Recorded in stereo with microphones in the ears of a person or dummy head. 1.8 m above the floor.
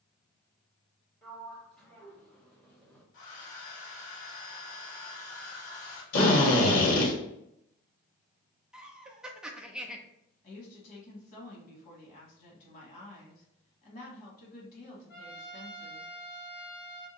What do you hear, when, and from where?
1.2 s a sliding door: 5° left (ahead or behind), 1.0 m
3.1 s a hair dryer: 60° left (ahead or behind), 2 m
6.1 s a drill: 60° left (ahead or behind), 1.6 m
8.7 s laughter: 5° right (ahead or behind), 0.6 m
10.4 s a woman speaking: 50° left (ahead or behind), 1.8 m
15.1 s a trumpet: 30° left (ahead or behind), 1.9 m